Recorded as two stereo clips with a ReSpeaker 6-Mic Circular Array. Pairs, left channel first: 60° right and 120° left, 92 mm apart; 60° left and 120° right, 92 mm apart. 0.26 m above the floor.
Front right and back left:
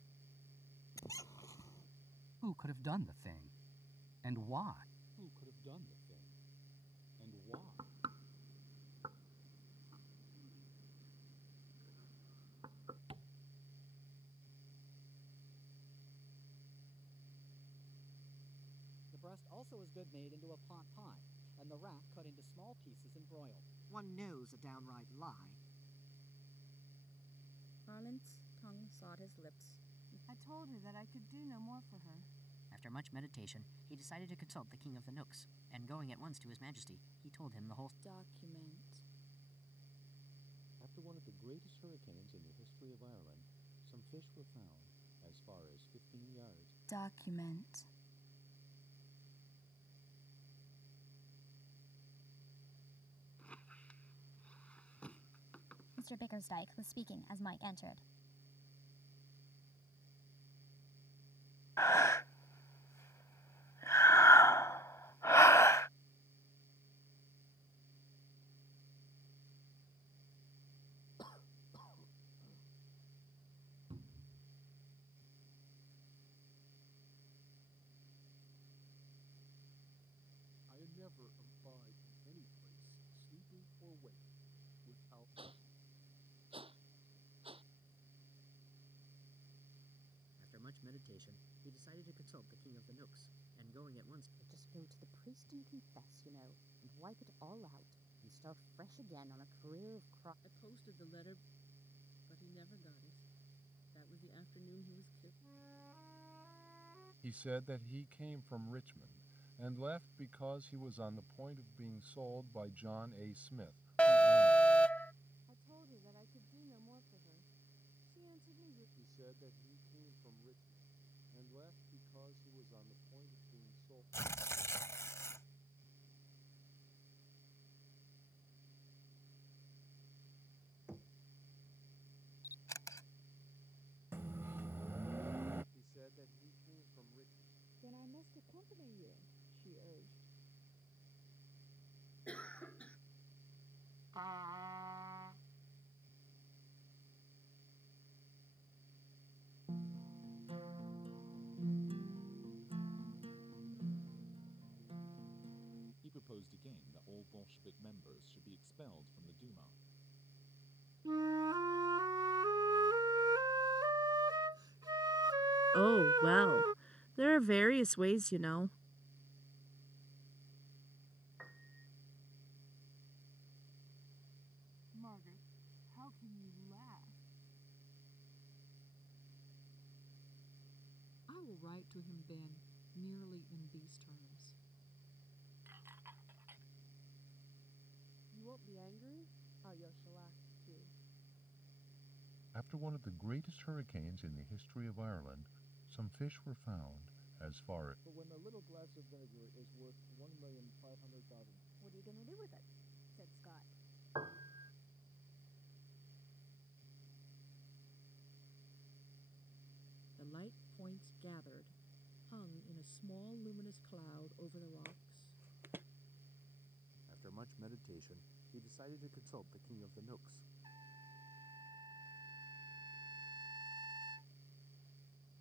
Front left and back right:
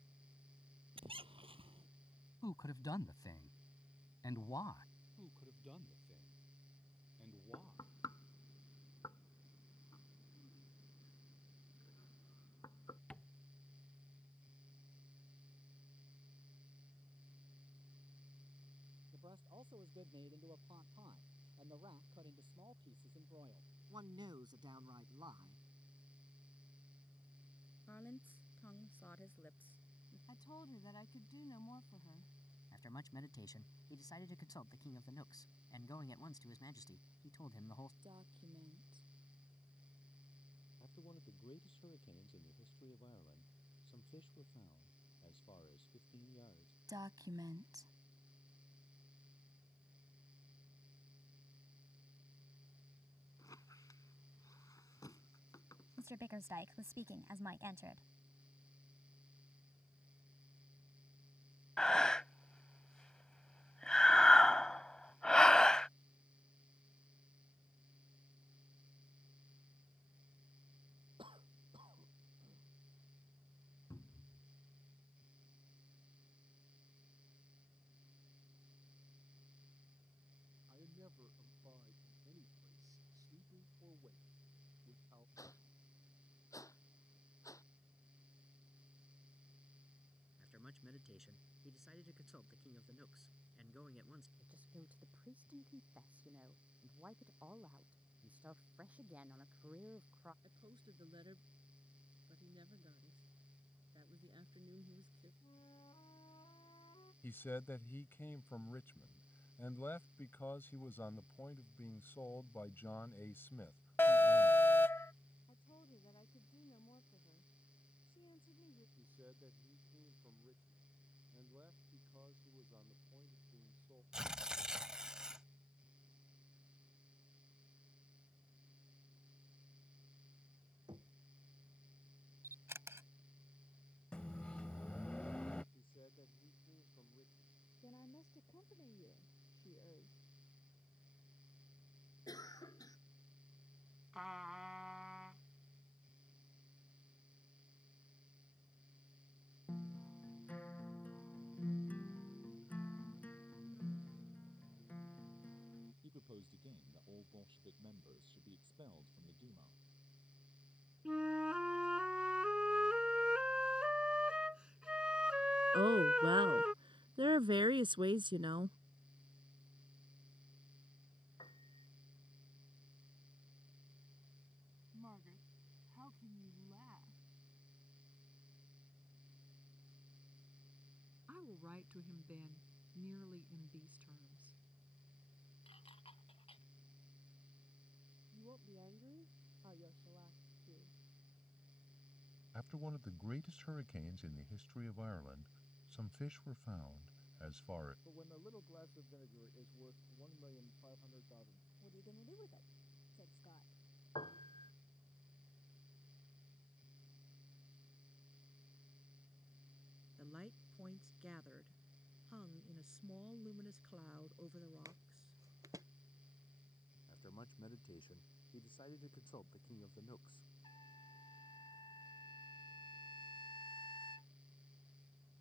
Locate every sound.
1.0 s a squeak: 110° right
2.4 s a man speaking: 85° left
5.2 s a man speaking: 150° left
7.5 s knocking: 100° left
13.1 s tapping: 140° left
19.1 s a man speaking: 150° right
23.9 s a man speaking: 140° right
27.9 s a woman speaking: 10° right
30.3 s a woman speaking: 75° left
32.7 s a man speaking: 35° left
38.0 s a woman speaking: 150° right
40.8 s a man speaking: 85° left
46.9 s a woman speaking: 95° right
53.4 s a squeak: 15° left
56.0 s a woman speaking: 70° right
61.8 s breathing: 20° right
71.2 s a cough: 100° right
73.9 s a cupboard door: 115° left
80.7 s a man speaking: 170° right
85.4 s a whoosh: 115° left
90.4 s a man speaking: 155° left
94.4 s a woman speaking: 165° left
100.4 s a woman speaking: 90° right
105.4 s a flute: 35° left
107.2 s a man speaking: 70° left
114.0 s an alarm: 10° left
115.5 s a woman speaking: 85° left
119.0 s a man speaking: 170° left
124.1 s tearing paper: 45° right
130.9 s knocking: 160° right
132.4 s a camera shutter: 80° right
134.1 s a microwave: 120° left
135.7 s a man speaking: 35° left
137.8 s a woman speaking: 105° left
142.3 s a cough: 15° left
144.1 s a trumpet: 155° left
149.7 s a guitar: 135° left
156.0 s a man speaking: 150° right
161.1 s a flute: 160° left
165.7 s a woman speaking: 140° right
171.4 s a piano: 30° left
174.9 s a woman speaking: 170° left
181.3 s a woman speaking: 50° right
185.7 s dishes clattering: 55° left
188.3 s a woman speaking: 155° right
192.5 s a man speaking: 170° left
198.1 s a man speaking: 135° left
201.8 s a woman speaking: 35° left
204.2 s a piano: 80° left
210.2 s a woman speaking: 35° right
214.8 s footsteps: 175° right
217.1 s a man speaking: 90° left
220.6 s a trumpet: 85° left